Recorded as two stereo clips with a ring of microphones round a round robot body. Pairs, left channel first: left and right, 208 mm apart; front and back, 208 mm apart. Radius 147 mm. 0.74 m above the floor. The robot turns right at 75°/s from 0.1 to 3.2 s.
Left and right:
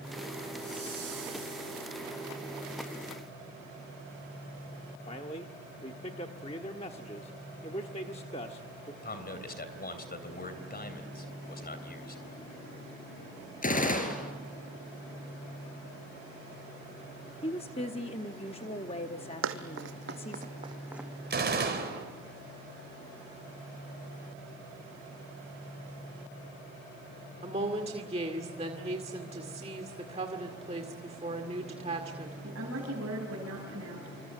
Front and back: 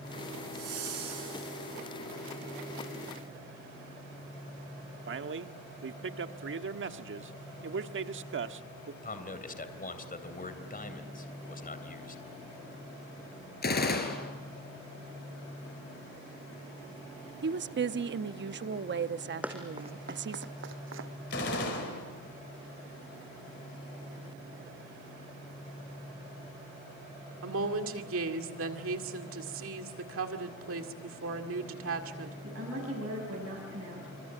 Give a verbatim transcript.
Finally, we picked up three of their messages in which they discussed... Tom noticed at once that the word diamonds was not used. He was busy in the usual way this afternoon, as he said. A moment he gazed, then hastened to seize the coveted place before a new detachment. The unlucky word would not come out.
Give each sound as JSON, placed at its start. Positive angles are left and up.
{"t": 0.5, "sound": "a whoosh", "azimuth_deg": 180, "distance_m": 4.0}
{"t": 5.1, "sound": "a man speaking", "azimuth_deg": 160, "distance_m": 1.3}
{"t": 9.0, "sound": "a man speaking", "azimuth_deg": 45, "distance_m": 3.0}
{"t": 13.6, "sound": "a gunshot", "azimuth_deg": 40, "distance_m": 3.5}
{"t": 17.4, "sound": "a woman speaking", "azimuth_deg": 155, "distance_m": 0.9}
{"t": 19.4, "sound": "running footsteps", "azimuth_deg": -95, "distance_m": 1.6}
{"t": 21.3, "sound": "a gunshot", "azimuth_deg": -55, "distance_m": 4.5}
{"t": 27.4, "sound": "a woman speaking", "azimuth_deg": -160, "distance_m": 2.0}
{"t": 32.4, "sound": "a woman speaking", "azimuth_deg": -135, "distance_m": 5.0}